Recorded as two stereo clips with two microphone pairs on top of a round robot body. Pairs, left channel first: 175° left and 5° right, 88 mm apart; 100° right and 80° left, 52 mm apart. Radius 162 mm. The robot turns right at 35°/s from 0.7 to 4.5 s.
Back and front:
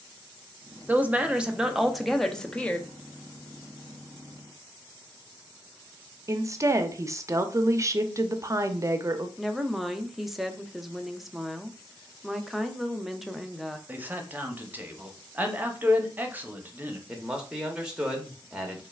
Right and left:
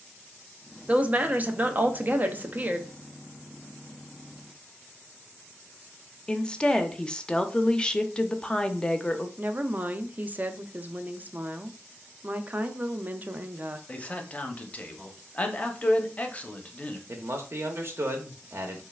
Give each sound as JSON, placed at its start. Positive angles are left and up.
{"t": 0.9, "sound": "a woman speaking", "azimuth_deg": 35, "distance_m": 0.6}
{"t": 6.3, "sound": "a woman speaking", "azimuth_deg": -35, "distance_m": 0.6}
{"t": 9.4, "sound": "a woman speaking", "azimuth_deg": 70, "distance_m": 0.5}
{"t": 13.9, "sound": "a man speaking", "azimuth_deg": -55, "distance_m": 0.8}
{"t": 17.1, "sound": "a man speaking", "azimuth_deg": 65, "distance_m": 0.7}